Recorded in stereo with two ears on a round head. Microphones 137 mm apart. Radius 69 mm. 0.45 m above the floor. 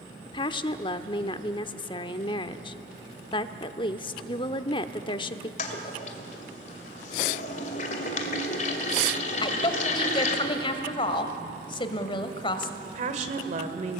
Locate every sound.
0.3 s a woman speaking: 30° left (ahead or behind), 0.8 m
5.6 s a toilet flushing: 50° left (ahead or behind), 2 m
9.4 s a woman speaking: 35° left (ahead or behind), 1.7 m
12.9 s a woman speaking: 50° right (ahead or behind), 2 m